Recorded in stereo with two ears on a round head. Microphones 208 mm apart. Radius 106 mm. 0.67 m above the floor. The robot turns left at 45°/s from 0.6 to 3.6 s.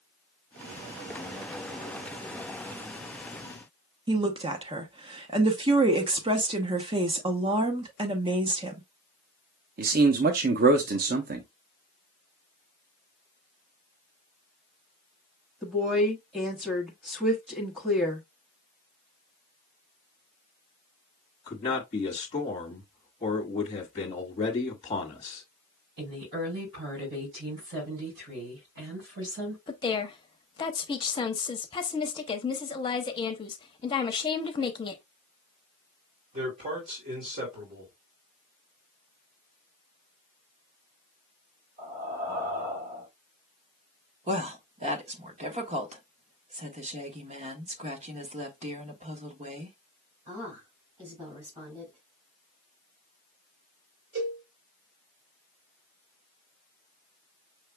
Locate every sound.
4.1 s a woman speaking: 20° right (ahead or behind), 0.7 m
9.8 s a man speaking: 40° right (ahead or behind), 0.6 m
15.6 s a woman speaking: centre (ahead or behind), 1.0 m
21.5 s a man speaking: 20° left (ahead or behind), 1.3 m
26.0 s a woman speaking: 55° right (ahead or behind), 4 m
29.7 s a woman speaking: 20° left (ahead or behind), 0.7 m
36.3 s a man speaking: 35° right (ahead or behind), 2.5 m
41.8 s breathing: 40° right (ahead or behind), 3.5 m
44.3 s a woman speaking: 30° right (ahead or behind), 1.0 m
50.3 s a woman speaking: 20° right (ahead or behind), 3.5 m
54.1 s a cowbell: 55° right (ahead or behind), 4 m